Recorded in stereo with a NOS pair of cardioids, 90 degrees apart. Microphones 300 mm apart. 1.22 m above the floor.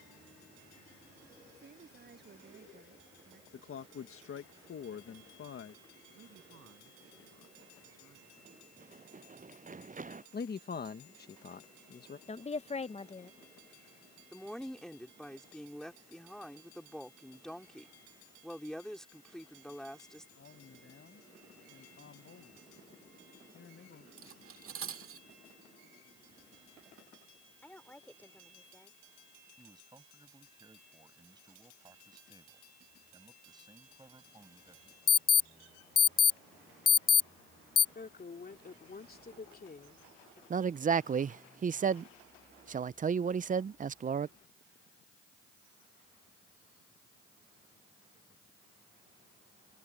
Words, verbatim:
Sandy's eyes were very bright. The clock would strike four, then five. Lady Fawn, she thought, was right. Don't be afraid, my dear. The morning ended by his being left behind with a balking donkey, while the others completed the last... I don't like it, gentlemen, he said. He was comfortably cared for in Mister Wilcox's stable, and looked the same clever pony that he... Urkel went at once to the king. Not exactly. He said... Shall I tell you what he said? Asked Loruk.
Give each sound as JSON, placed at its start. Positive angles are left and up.
{"t": 1.6, "sound": "a woman speaking", "azimuth_deg": -35}
{"t": 3.5, "sound": "a man speaking", "azimuth_deg": 50}
{"t": 6.1, "sound": "a man speaking", "azimuth_deg": -55}
{"t": 8.4, "sound": "running footsteps", "azimuth_deg": -25}
{"t": 10.3, "sound": "a man speaking", "azimuth_deg": 35}
{"t": 12.3, "sound": "a woman speaking", "azimuth_deg": 20}
{"t": 14.3, "sound": "a woman speaking", "azimuth_deg": 0}
{"t": 20.4, "sound": "a man speaking", "azimuth_deg": 45}
{"t": 24.2, "sound": "cutlery clinking", "azimuth_deg": -50}
{"t": 27.6, "sound": "a woman speaking", "azimuth_deg": 5}
{"t": 29.6, "sound": "a man speaking", "azimuth_deg": -15}
{"t": 35.1, "sound": "an alarm", "azimuth_deg": 35}
{"t": 38.0, "sound": "a woman speaking", "azimuth_deg": 30}
{"t": 40.5, "sound": "a man speaking", "azimuth_deg": -30}